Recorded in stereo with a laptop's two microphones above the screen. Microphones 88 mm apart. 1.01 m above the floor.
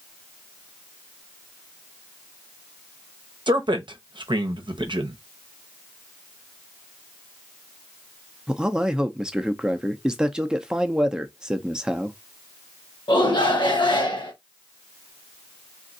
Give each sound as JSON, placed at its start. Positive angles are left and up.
{"t": 3.5, "sound": "a man speaking", "side_deg": -65, "distance_m": 0.8}
{"t": 8.5, "sound": "a man speaking", "side_deg": -10, "distance_m": 0.7}
{"t": 13.1, "sound": "a shout", "side_deg": 60, "distance_m": 1.1}